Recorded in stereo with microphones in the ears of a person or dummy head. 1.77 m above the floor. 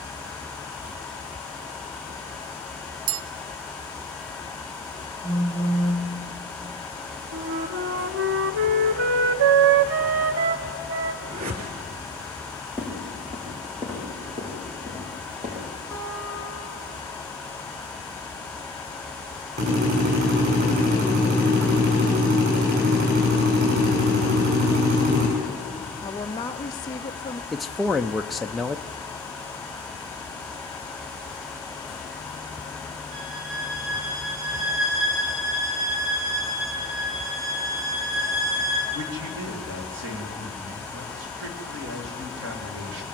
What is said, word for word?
It's foreign work, said Melick. Which you did that same evening, but strictly as decontamination.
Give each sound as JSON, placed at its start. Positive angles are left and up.
{"t": 3.1, "sound": "a bell", "side_deg": -80, "distance_m": 0.9}
{"t": 5.2, "sound": "a phone buzzing", "side_deg": -20, "distance_m": 3.0}
{"t": 7.3, "sound": "a flute", "side_deg": -65, "distance_m": 0.9}
{"t": 11.2, "sound": "a whoosh", "side_deg": -45, "distance_m": 3.5}
{"t": 12.8, "sound": "footsteps", "side_deg": -10, "distance_m": 6.5}
{"t": 15.9, "sound": "a guitar", "side_deg": 10, "distance_m": 5.0}
{"t": 19.6, "sound": "a drill", "side_deg": -60, "distance_m": 8.5}
{"t": 26.0, "sound": "a woman speaking", "side_deg": 25, "distance_m": 1.0}
{"t": 27.5, "sound": "a man speaking", "side_deg": 0, "distance_m": 0.7}
{"t": 33.1, "sound": "a violin", "side_deg": -75, "distance_m": 7.5}
{"t": 38.9, "sound": "a man speaking", "side_deg": -60, "distance_m": 3.0}